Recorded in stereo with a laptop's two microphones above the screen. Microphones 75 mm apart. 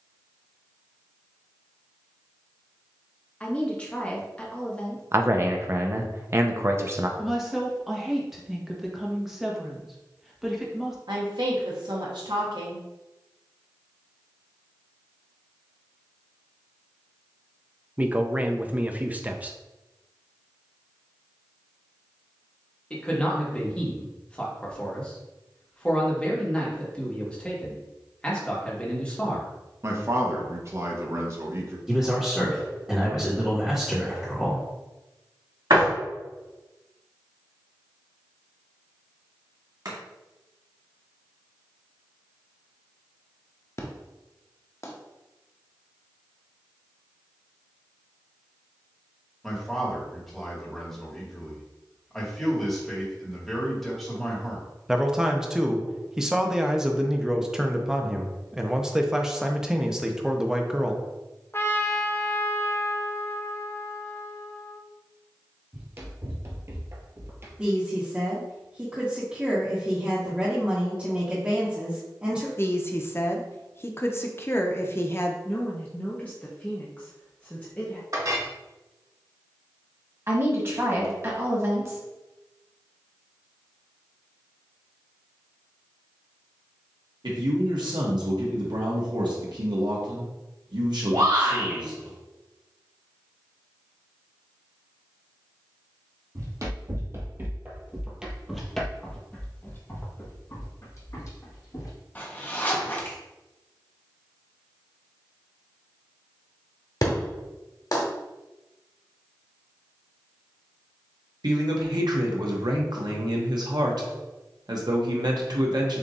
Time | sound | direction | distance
3.4 | a woman speaking | 20° left (ahead or behind) | 1.5 m
5.1 | a man speaking | 35° right (ahead or behind) | 0.5 m
7.2 | a woman speaking | centre (ahead or behind) | 1.2 m
11.1 | a woman speaking | 75° right (ahead or behind) | 1.4 m
18.0 | a man speaking | 15° right (ahead or behind) | 0.5 m
22.9 | a man speaking | 15° left (ahead or behind) | 1.7 m
29.8 | a man speaking | 35° right (ahead or behind) | 1.1 m
31.9 | a man speaking | centre (ahead or behind) | 1.5 m
35.7 | a door slam | 75° right (ahead or behind) | 2 m
39.9 | chopping | 65° right (ahead or behind) | 1.7 m
43.8 | an explosion | 40° left (ahead or behind) | 0.8 m
49.4 | a man speaking | 5° left (ahead or behind) | 1.8 m
54.9 | a man speaking | 5° right (ahead or behind) | 0.8 m
61.5 | a trumpet | 35° left (ahead or behind) | 0.6 m
65.7 | running footsteps | 30° right (ahead or behind) | 1.5 m
67.6 | a woman speaking | 10° right (ahead or behind) | 1.4 m
72.6 | a woman speaking | 35° left (ahead or behind) | 0.6 m
75.5 | a woman speaking | 20° left (ahead or behind) | 1.0 m
78.1 | a clink | 50° right (ahead or behind) | 1.3 m
80.3 | a woman speaking | 35° right (ahead or behind) | 1.2 m
87.2 | a man speaking | 70° right (ahead or behind) | 1.1 m
91.1 | a shout | 70° right (ahead or behind) | 1.7 m
96.3 | running footsteps | 50° right (ahead or behind) | 1.9 m
102.2 | a zipper | 25° left (ahead or behind) | 1.1 m
107.0 | an explosion | 55° left (ahead or behind) | 1.0 m
111.4 | a man speaking | 65° right (ahead or behind) | 0.9 m